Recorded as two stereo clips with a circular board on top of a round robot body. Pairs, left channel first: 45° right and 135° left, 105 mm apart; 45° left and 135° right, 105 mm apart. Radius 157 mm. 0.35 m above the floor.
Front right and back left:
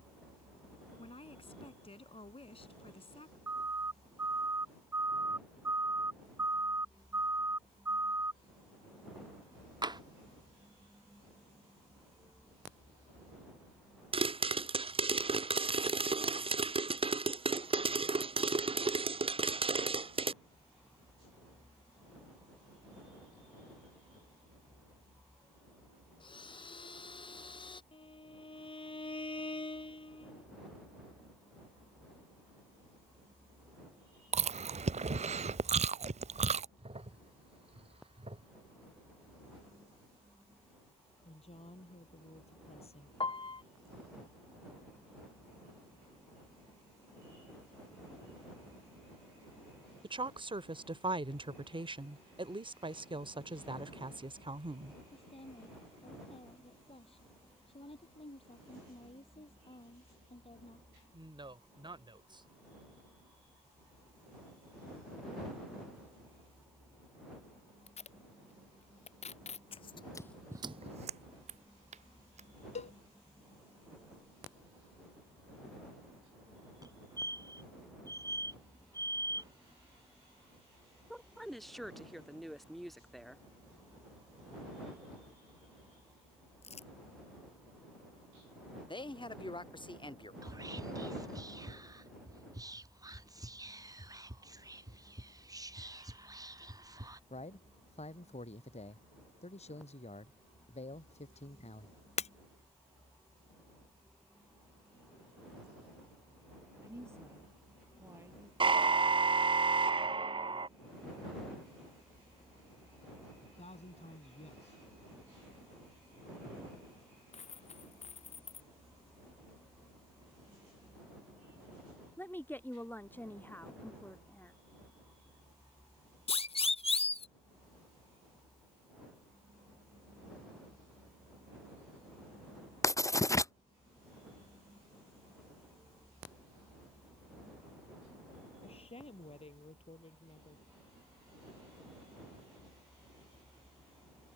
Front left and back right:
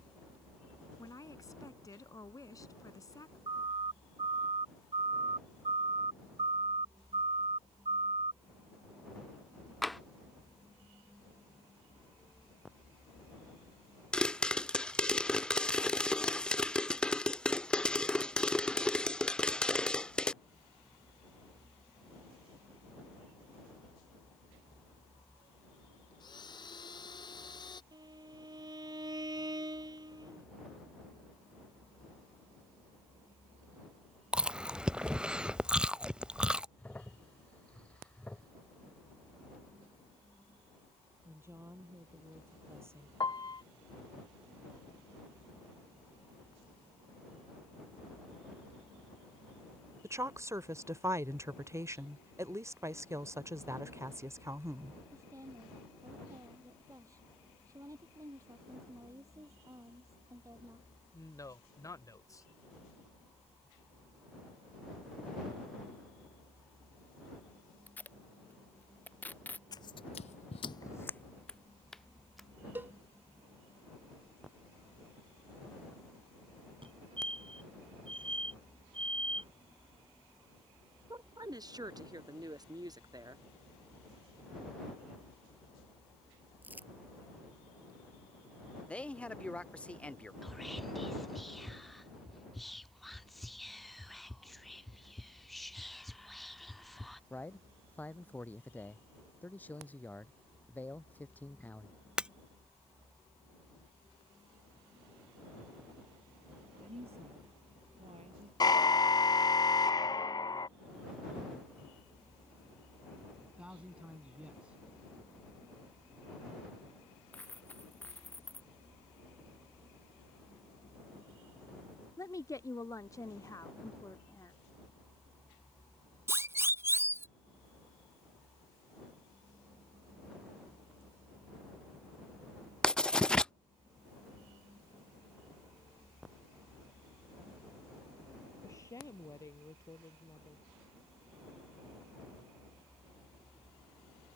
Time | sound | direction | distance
1.0 | a woman speaking | 15° right | ?
3.5 | a siren | 160° right | ?
9.8 | tapping | 135° left | ?
14.1 | a pop | 125° left | ?
26.2 | a blender | 5° right | ?
27.9 | a violin | 85° right | ?
34.3 | chewing | 140° left | ?
36.8 | a crack | 120° left | ?
41.2 | a woman speaking | 70° right | ?
43.2 | a piano | 5° right | ?
50.0 | a woman speaking | 165° left | ?
55.1 | a woman speaking | 75° right | ?
61.1 | a man speaking | 100° left | ?
67.9 | tape being pulled | 30° right | ?
69.7 | footsteps | 10° right | ?
72.8 | a cowbell | 65° right | ?
76.8 | a fire alarm | 170° right | ?
81.1 | a woman speaking | 135° right | ?
86.6 | crumpling | 60° right | ?
88.9 | a man speaking | 30° right | ?
90.4 | whispering | 130° left | ?
97.3 | a man speaking | 30° right | ?
102.2 | breaking glass | 55° right | ?
106.8 | a woman speaking | 160° right | ?
108.6 | a car horn | 95° left | ?
113.4 | a man speaking | 55° right | ?
117.3 | a dropped coin | 30° right | ?
122.2 | a woman speaking | 15° left | ?
126.3 | a siren | 70° right | ?
132.8 | writing | 30° right | ?
138.6 | a woman speaking | 15° right | ?